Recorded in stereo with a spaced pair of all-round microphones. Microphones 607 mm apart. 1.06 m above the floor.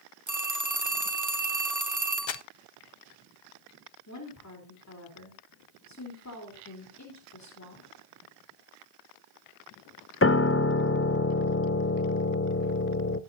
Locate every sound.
0.3 s a phone ringing: 30° right (ahead or behind), 1.1 m
2.3 s crumpling: 50° left (ahead or behind), 0.5 m
4.1 s a woman speaking: 25° left (ahead or behind), 3 m
10.2 s a piano: 25° left (ahead or behind), 0.6 m